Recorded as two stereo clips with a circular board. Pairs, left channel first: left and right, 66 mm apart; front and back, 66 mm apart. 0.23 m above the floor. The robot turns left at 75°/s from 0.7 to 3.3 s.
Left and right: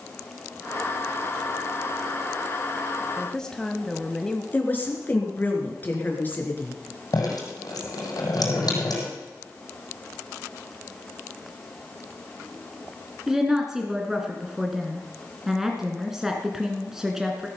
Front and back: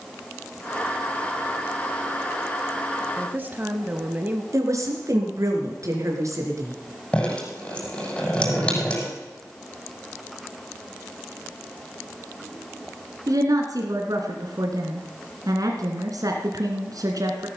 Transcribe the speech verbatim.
At this time, there were many... There was something brilliant in her lucidity. You did not see Lord Rufford before dinner, and at dinner sat between Sir Geoffrey...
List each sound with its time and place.
3.2 s a woman speaking: 170° left, 1.1 m; by 4.4 s 160° left, 1.1 m
4.5 s a woman speaking: 150° left, 3.5 m
7.1 s dripping: 75° left, 6.5 m
13.3 s a woman speaking: 175° right, 2 m